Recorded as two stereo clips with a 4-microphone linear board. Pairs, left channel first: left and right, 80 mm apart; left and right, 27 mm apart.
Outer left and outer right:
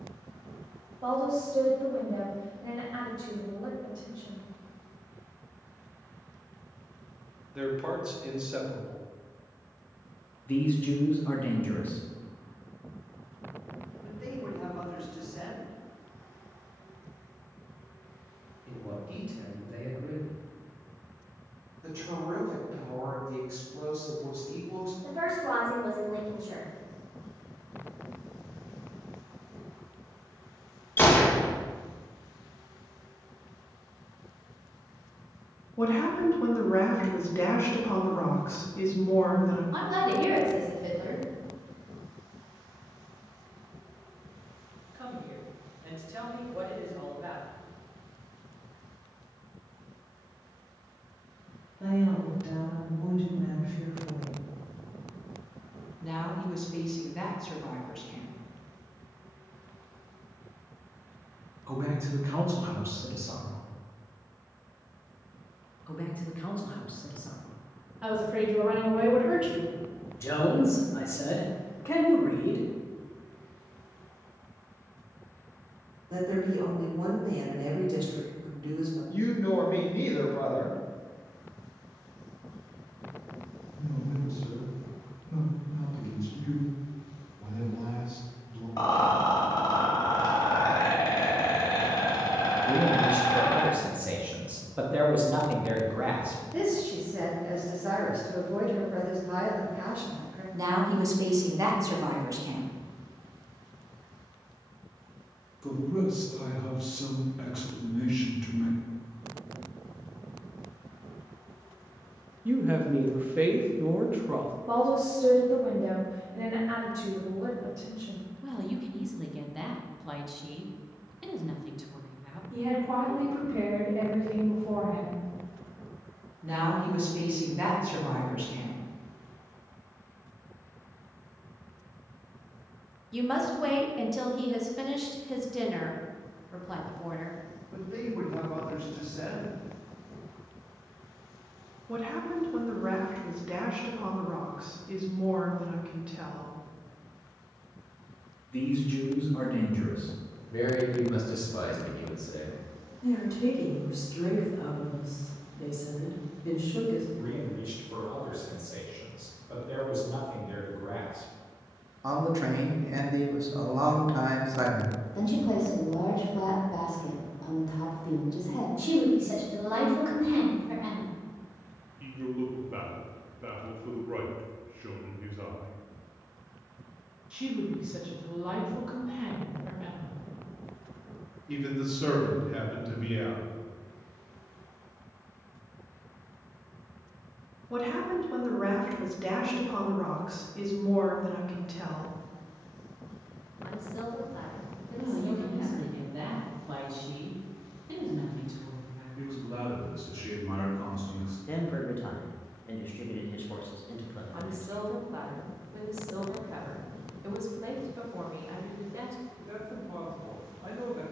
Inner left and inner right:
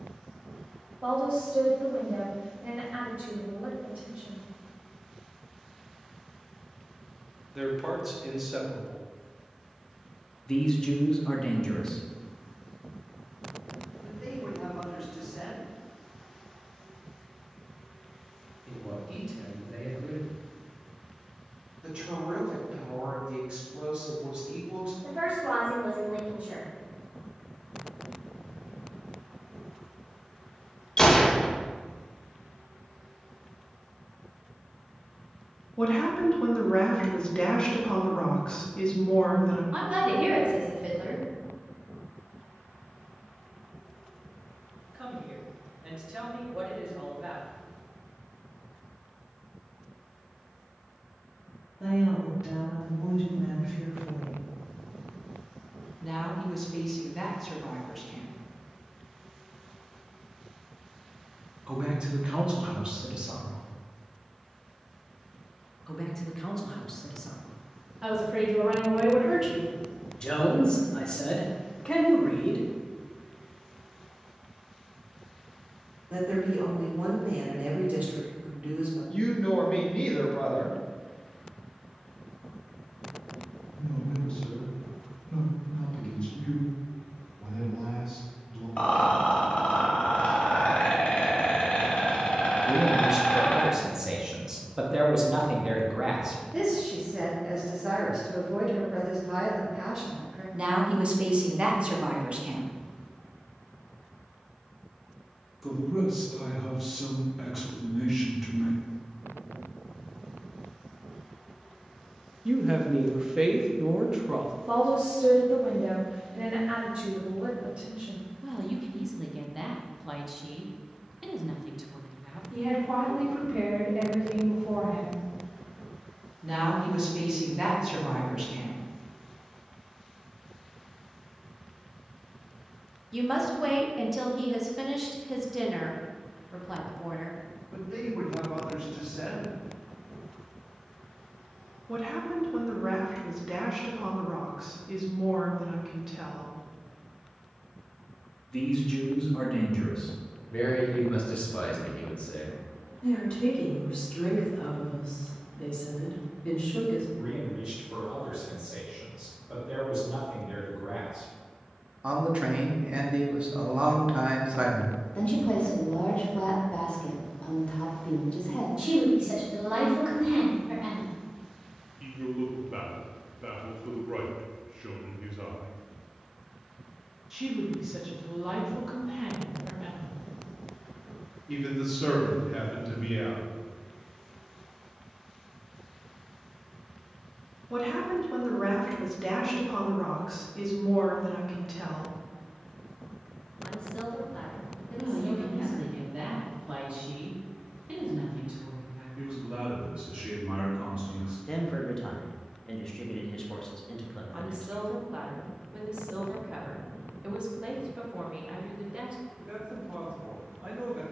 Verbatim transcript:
Baldo stood at the window in an attitude of alert attention. They're parts inseparable. These Jews are dangerous. But they would have others to send. In what detail do they agree? The terrific power of the explosive was equal to... The first rising was in Lincolnshire. What happened when the raft was dashed upon the rocks is more than a... I'm glad to hear it, says the fiddler. Come here, and tell me what it is all about. Diana looked down on the wounded man fearfully. Now he was facing that survivor's camp. Go back to the council house, said Asano. Go back to the council house, said Asano. I was afraid you were running away would hurt you. Jones, I said, can you read? Let there be only one man in every district who can do as much. You nor me neither, brother. No, no, sir. No, not against you. When at last... Green reached for other sensations, but there was nothing there to grasp. This, she said, as desirous to avoid her brother's violent passion like her. Now he was facing that survivor's camp. For the rest, I have some explanation to make. You have neither faith nor trust. Baldo stood at the window in an attitude of alert attention. Well, you can easily get that, replied she. It is nothing to worry about. He had quietly prepared everything beforehand. Now he was facing that survivor's camp. You must wait until he has finished his dinner, replied the foreigner. But they would have others to send. What happened when the raft was dashed upon the rocks is more than I can tell. These Jews are dangerous. Mary, you must despise me, he would say. They are taking your strength out of us, they said, and shook as... Green reached for other sensations, but there was nothing there to grasp. On the train, Andy was a long time silent. Then she placed a large flat basket on the top of Felix's head. She would be such a delightful companion for Emma. Eager look of battle, battle for the right, shone in his eye. She would be such a delightful companion for Emma. Even the servant happened to be out. What happened when the raft was dashed upon the rocks is more than I can tell. On a silver platter. Well, you can easily get that, replied she. It is nothing to worry about. He was glad of this, as she admired Constance. Stanford retired and distributed his forces into Plymouth. On a silver platter, with a silver cover, it was placed before me under the desk. That's impossible. I know that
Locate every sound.
1.0 s a woman speaking: 75° right (ahead or behind), 1.9 m
7.5 s a man speaking: 10° right (ahead or behind), 0.8 m
10.5 s a man speaking: 25° left (ahead or behind), 0.6 m
14.0 s a man speaking: centre (ahead or behind), 1.4 m
18.7 s a man speaking: 20° right (ahead or behind), 1.3 m
21.8 s a woman speaking: 40° right (ahead or behind), 1.2 m
25.0 s a woman speaking: 55° right (ahead or behind), 1.9 m
31.0 s a gunshot: 25° left (ahead or behind), 0.5 m
35.8 s a woman speaking: 35° left (ahead or behind), 0.8 m
39.7 s a woman speaking: 55° right (ahead or behind), 1.0 m
44.9 s a woman speaking: 30° right (ahead or behind), 0.9 m
51.8 s a woman speaking: 20° right (ahead or behind), 1.4 m
56.0 s a woman speaking: 5° left (ahead or behind), 0.9 m
61.7 s a man speaking: 35° right (ahead or behind), 0.8 m
65.9 s a man speaking: 20° left (ahead or behind), 0.7 m
68.0 s a woman speaking: 15° right (ahead or behind), 1.0 m
70.2 s a man speaking: 35° left (ahead or behind), 0.8 m
76.1 s a woman speaking: 65° right (ahead or behind), 1.3 m
79.1 s a woman speaking: 35° left (ahead or behind), 0.7 m
83.8 s a man speaking: 45° left (ahead or behind), 1.3 m
87.4 s a man speaking: 15° right (ahead or behind), 1.4 m
88.8 s a rattle: 55° left (ahead or behind), 1.1 m
92.7 s a man speaking: 20° right (ahead or behind), 0.5 m
96.5 s a woman speaking: 20° right (ahead or behind), 0.7 m
100.5 s a woman speaking: 45° right (ahead or behind), 0.7 m
105.6 s a man speaking: 5° right (ahead or behind), 1.0 m
112.5 s a woman speaking: 25° right (ahead or behind), 0.5 m
114.7 s a woman speaking: 45° right (ahead or behind), 0.7 m
118.4 s a woman speaking: 5° right (ahead or behind), 0.6 m
122.5 s a woman speaking: 30° right (ahead or behind), 1.6 m
126.4 s a woman speaking: 25° right (ahead or behind), 1.3 m
133.1 s a woman speaking: centre (ahead or behind), 0.7 m
137.7 s a man speaking: 30° right (ahead or behind), 1.8 m
141.9 s a woman speaking: 15° right (ahead or behind), 0.6 m
148.5 s a man speaking: 20° left (ahead or behind), 1.0 m
150.5 s a man speaking: 55° left (ahead or behind), 0.9 m
153.0 s a woman speaking: 45° left (ahead or behind), 1.7 m
157.2 s a man speaking: 25° right (ahead or behind), 1.6 m
162.0 s a man speaking: 45° right (ahead or behind), 0.7 m
165.2 s a woman speaking: 55° left (ahead or behind), 0.9 m
168.8 s a woman speaking: 30° right (ahead or behind), 1.8 m
172.0 s a man speaking: 25° right (ahead or behind), 0.6 m
177.3 s a woman speaking: 15° right (ahead or behind), 0.8 m
181.5 s a man speaking: 5° right (ahead or behind), 1.1 m
187.7 s a woman speaking: centre (ahead or behind), 1.0 m
193.6 s a woman speaking: 45° left (ahead or behind), 0.9 m
194.9 s a woman speaking: 50° right (ahead or behind), 1.1 m
199.2 s a man speaking: 50° right (ahead or behind), 1.6 m
201.5 s a man speaking: 25° left (ahead or behind), 0.7 m
204.3 s a woman speaking: 35° right (ahead or behind), 0.8 m
209.4 s a man speaking: 70° right (ahead or behind), 1.5 m